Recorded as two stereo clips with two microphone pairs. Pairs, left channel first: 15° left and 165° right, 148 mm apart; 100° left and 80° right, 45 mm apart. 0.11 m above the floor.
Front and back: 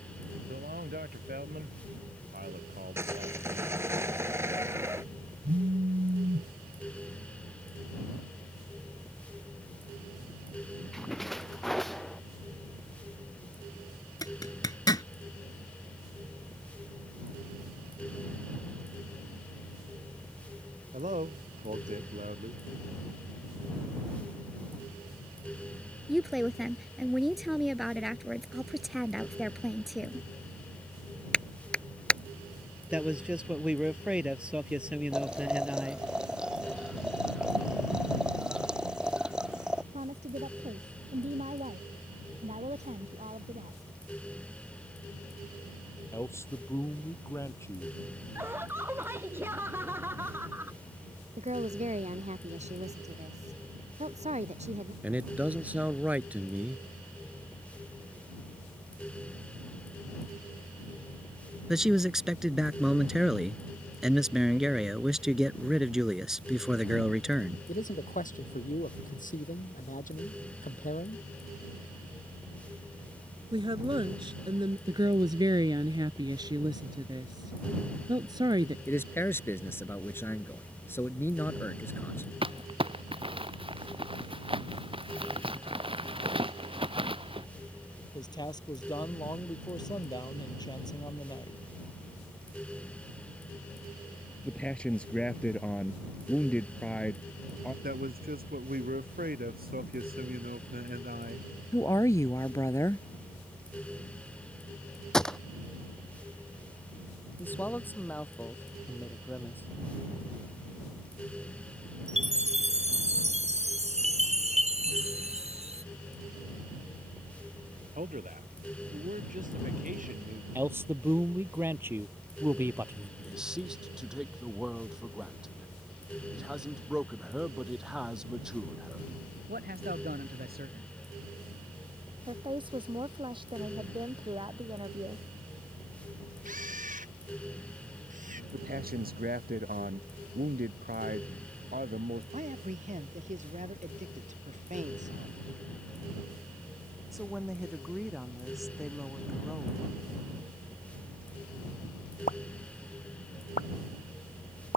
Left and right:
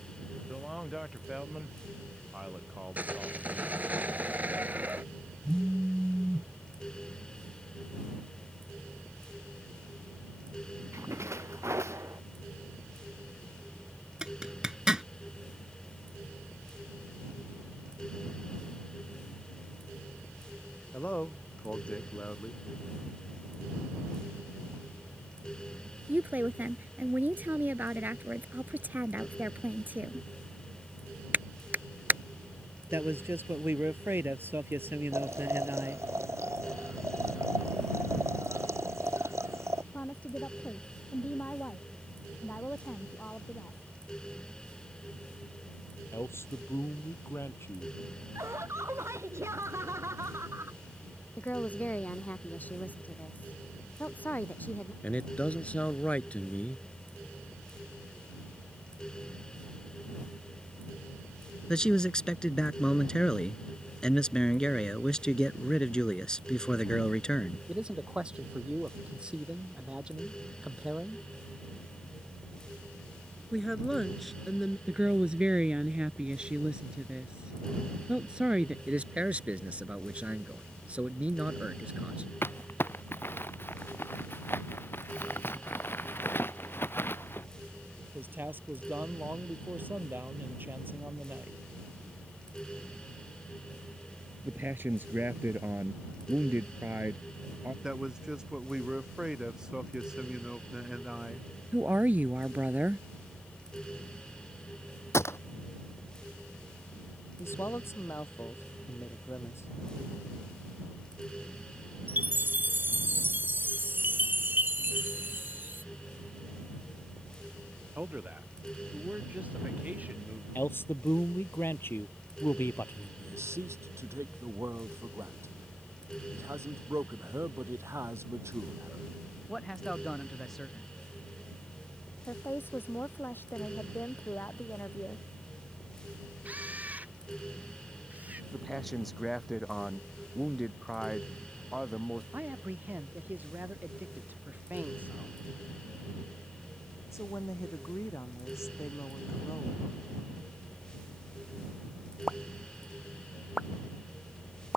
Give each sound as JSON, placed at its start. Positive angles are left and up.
{"t": 0.5, "sound": "a man speaking", "azimuth_deg": -170}
{"t": 3.0, "sound": "sawing", "azimuth_deg": -105}
{"t": 5.4, "sound": "a phone buzzing", "azimuth_deg": -145}
{"t": 10.9, "sound": "a splash", "azimuth_deg": -75}
{"t": 14.2, "sound": "a zipper", "azimuth_deg": -20}
{"t": 20.9, "sound": "a man speaking", "azimuth_deg": 160}
{"t": 26.1, "sound": "a woman speaking", "azimuth_deg": -80}
{"t": 31.3, "sound": "a clap", "azimuth_deg": -65}
{"t": 32.9, "sound": "a man speaking", "azimuth_deg": -85}
{"t": 35.1, "sound": "boiling", "azimuth_deg": -80}
{"t": 39.9, "sound": "a woman speaking", "azimuth_deg": 155}
{"t": 46.1, "sound": "a man speaking", "azimuth_deg": 85}
{"t": 48.4, "sound": "laughter", "azimuth_deg": -90}
{"t": 51.4, "sound": "a woman speaking", "azimuth_deg": 155}
{"t": 55.0, "sound": "a man speaking", "azimuth_deg": 125}
{"t": 61.7, "sound": "a man speaking", "azimuth_deg": 115}
{"t": 67.7, "sound": "a man speaking", "azimuth_deg": -10}
{"t": 73.5, "sound": "a woman speaking", "azimuth_deg": -175}
{"t": 74.9, "sound": "a woman speaking", "azimuth_deg": -130}
{"t": 78.9, "sound": "a man speaking", "azimuth_deg": -50}
{"t": 82.4, "sound": "crumpling", "azimuth_deg": 140}
{"t": 88.1, "sound": "a man speaking", "azimuth_deg": -45}
{"t": 94.4, "sound": "a man speaking", "azimuth_deg": -65}
{"t": 97.8, "sound": "a man speaking", "azimuth_deg": -155}
{"t": 101.7, "sound": "a woman speaking", "azimuth_deg": -45}
{"t": 105.1, "sound": "a gunshot", "azimuth_deg": 100}
{"t": 107.4, "sound": "a man speaking", "azimuth_deg": 90}
{"t": 112.1, "sound": "a chime", "azimuth_deg": -120}
{"t": 118.0, "sound": "a man speaking", "azimuth_deg": -135}
{"t": 120.5, "sound": "a man speaking", "azimuth_deg": 120}
{"t": 123.2, "sound": "a man speaking", "azimuth_deg": -80}
{"t": 129.5, "sound": "a man speaking", "azimuth_deg": -175}
{"t": 132.3, "sound": "a woman speaking", "azimuth_deg": 140}
{"t": 136.4, "sound": "a camera shutter", "azimuth_deg": -135}
{"t": 138.5, "sound": "a man speaking", "azimuth_deg": -170}
{"t": 142.3, "sound": "a man speaking", "azimuth_deg": -125}
{"t": 147.1, "sound": "a woman speaking", "azimuth_deg": 105}
{"t": 152.3, "sound": "a pop", "azimuth_deg": 5}